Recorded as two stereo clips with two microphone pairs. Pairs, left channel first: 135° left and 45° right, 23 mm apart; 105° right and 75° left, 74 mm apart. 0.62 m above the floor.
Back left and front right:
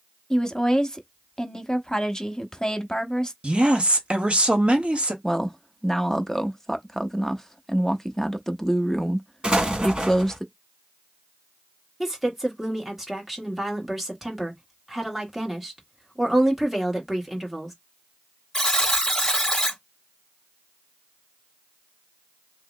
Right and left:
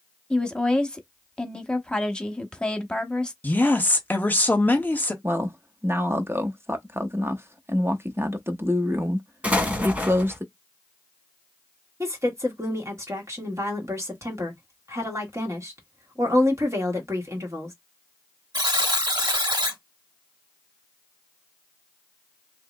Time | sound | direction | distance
0.3 | a woman speaking | 175° left | 0.8 m
3.4 | a woman speaking | 45° right | 0.9 m
5.2 | a woman speaking | 85° left | 0.6 m
9.4 | an explosion | 5° left | 1.2 m
12.0 | a woman speaking | 40° left | 1.7 m
18.5 | a buzzer | 60° left | 2.0 m